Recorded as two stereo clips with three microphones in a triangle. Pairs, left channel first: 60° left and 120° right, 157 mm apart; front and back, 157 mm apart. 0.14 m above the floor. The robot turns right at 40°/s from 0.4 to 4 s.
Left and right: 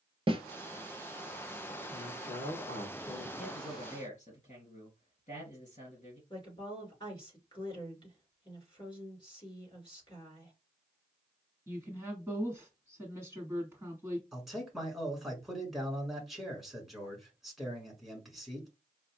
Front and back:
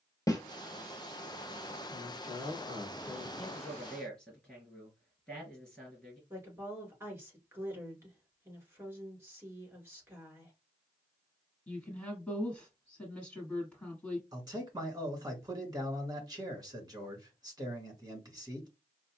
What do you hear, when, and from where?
0.3 s a snare drum: 65° right, 0.8 m
1.9 s a woman speaking: 25° left, 3 m; by 3.3 s 80° left, 3 m
3.4 s a man speaking: 60° left, 2.5 m; by 6.2 s 85° left, 2.5 m
6.3 s a woman speaking: 110° left, 2.5 m
11.7 s a woman speaking: 70° right, 1.4 m
14.3 s a man speaking: 150° left, 1.4 m